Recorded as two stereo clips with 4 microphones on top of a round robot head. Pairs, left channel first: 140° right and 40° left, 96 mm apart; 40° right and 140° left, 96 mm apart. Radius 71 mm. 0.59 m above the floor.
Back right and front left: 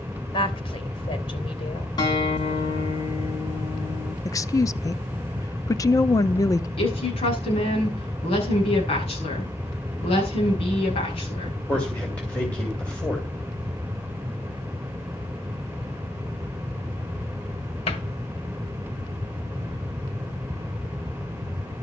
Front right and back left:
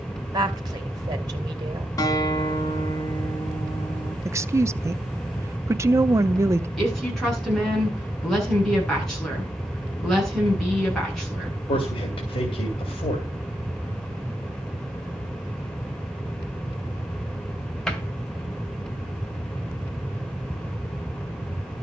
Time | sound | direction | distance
0.3 | a woman speaking | 170° right | 3 m
2.0 | a guitar | 95° right | 3 m
4.2 | a woman speaking | 175° right | 0.7 m
6.8 | a woman speaking | 125° right | 8.5 m
11.7 | a man speaking | 65° right | 3 m
17.9 | a cupboard door | 120° right | 2 m